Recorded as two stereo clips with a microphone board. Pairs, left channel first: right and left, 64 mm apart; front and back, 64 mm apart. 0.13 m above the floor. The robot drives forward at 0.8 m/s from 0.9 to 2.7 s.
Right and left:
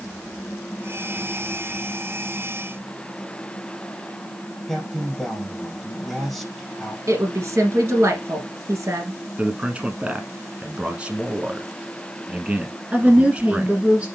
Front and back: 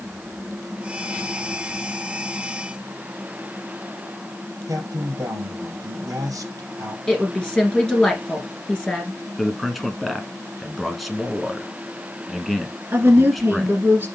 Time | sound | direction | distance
4.7 | a man speaking | 175° right | 3.5 m
7.1 | a woman speaking | 70° left | 1.8 m
9.4 | a man speaking | 85° left | 1.2 m
12.9 | a woman speaking | 150° left | 1.8 m